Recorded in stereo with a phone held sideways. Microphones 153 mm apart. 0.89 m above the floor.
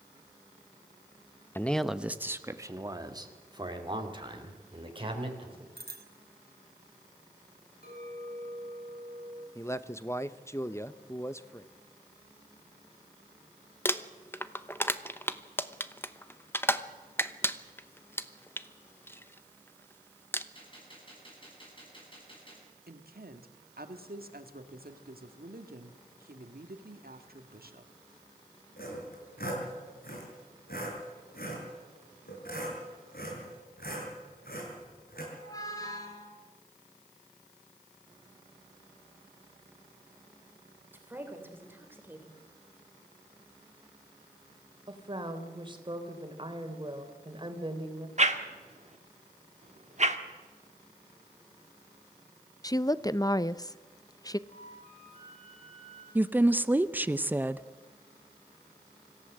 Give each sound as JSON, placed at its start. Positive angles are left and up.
{"t": 1.6, "sound": "a man speaking", "side_deg": 15, "distance_m": 0.7}
{"t": 5.8, "sound": "a bicycle bell", "side_deg": -80, "distance_m": 2.5}
{"t": 7.8, "sound": "a clink", "side_deg": 70, "distance_m": 7.0}
{"t": 9.6, "sound": "a man speaking", "side_deg": 15, "distance_m": 0.8}
{"t": 13.8, "sound": "crumpling", "side_deg": 15, "distance_m": 0.9}
{"t": 20.6, "sound": "a gunshot", "side_deg": 35, "distance_m": 8.0}
{"t": 22.9, "sound": "a woman speaking", "side_deg": -80, "distance_m": 1.8}
{"t": 28.8, "sound": "sawing", "side_deg": 80, "distance_m": 6.5}
{"t": 35.3, "sound": "a squeak", "side_deg": 25, "distance_m": 3.5}
{"t": 40.9, "sound": "a woman speaking", "side_deg": -15, "distance_m": 3.0}
{"t": 44.9, "sound": "a woman speaking", "side_deg": -30, "distance_m": 3.0}
{"t": 48.2, "sound": "a whoosh", "side_deg": -50, "distance_m": 1.4}
{"t": 52.6, "sound": "a woman speaking", "side_deg": 25, "distance_m": 0.5}
{"t": 54.5, "sound": "a flute", "side_deg": 50, "distance_m": 9.0}
{"t": 56.1, "sound": "a woman speaking", "side_deg": -10, "distance_m": 0.6}